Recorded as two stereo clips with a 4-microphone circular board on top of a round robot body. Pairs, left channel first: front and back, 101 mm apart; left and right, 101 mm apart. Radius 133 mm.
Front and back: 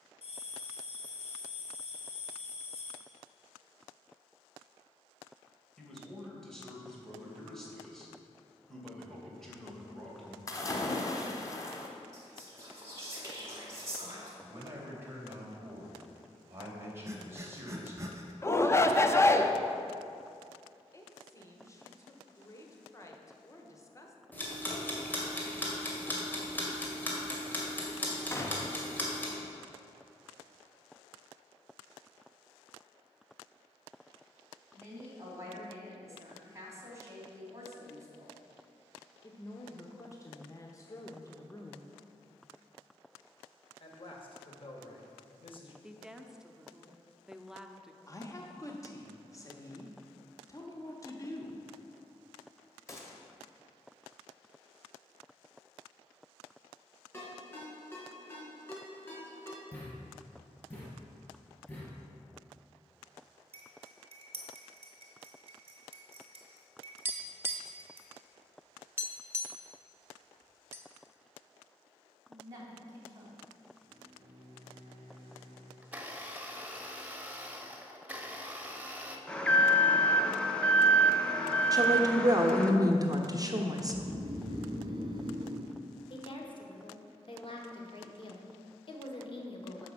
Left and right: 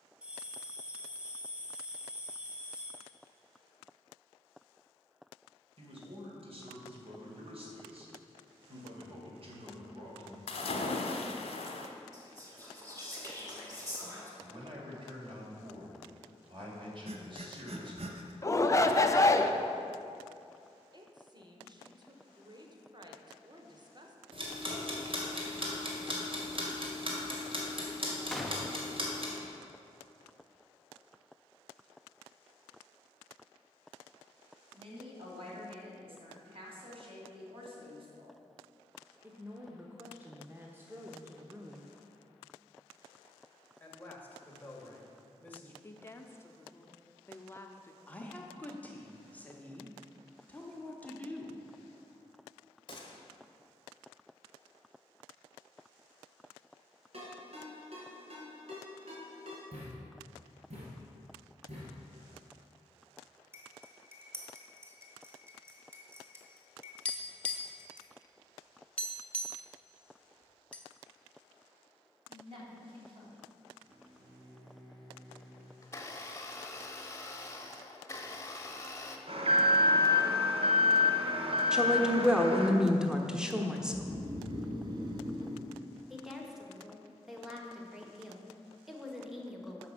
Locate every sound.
0.2 s a bell: 10° right, 1.5 m
5.8 s a man speaking: 85° right, 3 m
10.5 s a splash: 60° left, 1.1 m
12.1 s whispering: 130° right, 1.7 m
14.4 s a man speaking: 115° right, 3 m
17.1 s breathing: 115° right, 0.8 m
18.4 s a shout: 50° left, 1.0 m
20.9 s a woman speaking: 55° right, 1.5 m
24.3 s ticking: 70° right, 2.5 m
28.3 s a gunshot: straight ahead, 1.3 m
34.7 s a woman speaking: 120° right, 3 m
39.2 s a woman speaking: 35° right, 1.1 m
43.8 s a man speaking: 20° left, 2.0 m
45.8 s a woman speaking: 100° left, 1.0 m
48.1 s a woman speaking: 25° left, 1.5 m
52.9 s a gunshot: 60° left, 1.8 m
57.1 s a ringtone: 70° right, 4 m
59.7 s a thud: 75° right, 3 m
63.5 s cutlery clinking: 155° right, 1.5 m
67.0 s tapping: 150° left, 1.2 m
72.3 s a woman speaking: 125° right, 3 m
73.8 s a microwave: 135° right, 2.5 m
75.8 s a blender: 120° left, 1.3 m
79.3 s an alarm: 80° right, 1.2 m
81.7 s a woman speaking: 170° right, 1.3 m
83.9 s snoring: 135° right, 0.9 m
86.1 s a woman speaking: 5° right, 1.8 m